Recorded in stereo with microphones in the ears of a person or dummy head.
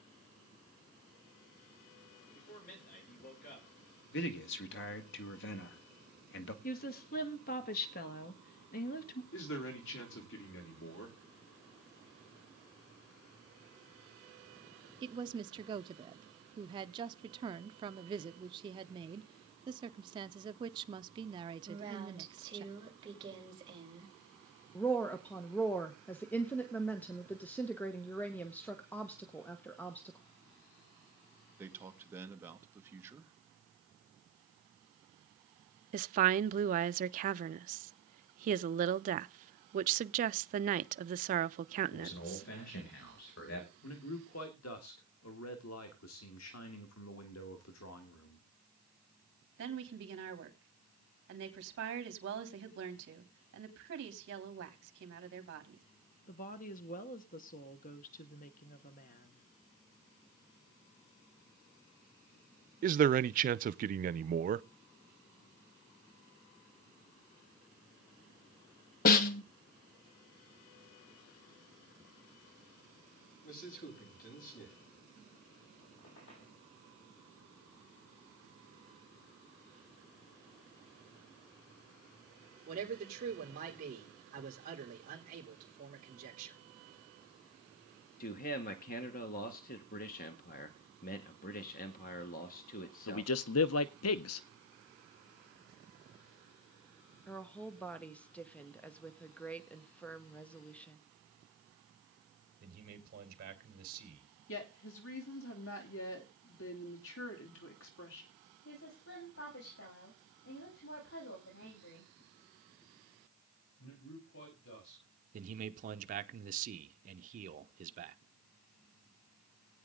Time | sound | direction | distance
2.3 | a man speaking | 50° left (ahead or behind) | 6 m
4.1 | a man speaking | 70° left (ahead or behind) | 1.5 m
6.6 | a woman speaking | 55° left (ahead or behind) | 1.6 m
9.3 | a man speaking | 75° left (ahead or behind) | 3.5 m
15.0 | a woman speaking | 25° right (ahead or behind) | 0.6 m
21.6 | a woman speaking | 25° right (ahead or behind) | 4 m
24.8 | a woman speaking | 10° left (ahead or behind) | 1.0 m
31.6 | a man speaking | 15° right (ahead or behind) | 1.6 m
35.9 | a woman speaking | 50° right (ahead or behind) | 0.7 m
41.9 | a man speaking | 70° left (ahead or behind) | 6 m
43.8 | a man speaking | 80° left | 1.6 m
49.6 | a woman speaking | 65° right (ahead or behind) | 3 m
56.3 | a woman speaking | 45° left (ahead or behind) | 1.1 m
62.8 | a man speaking | 45° right (ahead or behind) | 0.5 m
69.0 | a snare drum | 50° left (ahead or behind) | 1.0 m
73.4 | a man speaking | 50° left (ahead or behind) | 8.5 m
75.8 | a squeak | 70° left (ahead or behind) | 6.5 m
82.7 | a man speaking | 45° right (ahead or behind) | 3 m
88.2 | a man speaking | 45° left (ahead or behind) | 1.5 m
93.1 | a man speaking | 80° left | 0.6 m
97.3 | a woman speaking | 5° left (ahead or behind) | 1.3 m
102.6 | a man speaking | 55° right (ahead or behind) | 3.5 m
104.5 | a woman speaking | 75° left (ahead or behind) | 2.5 m
108.7 | a woman speaking | 65° left (ahead or behind) | 8.5 m
113.8 | a man speaking | 70° left (ahead or behind) | 9 m
115.3 | a man speaking | 45° right (ahead or behind) | 0.9 m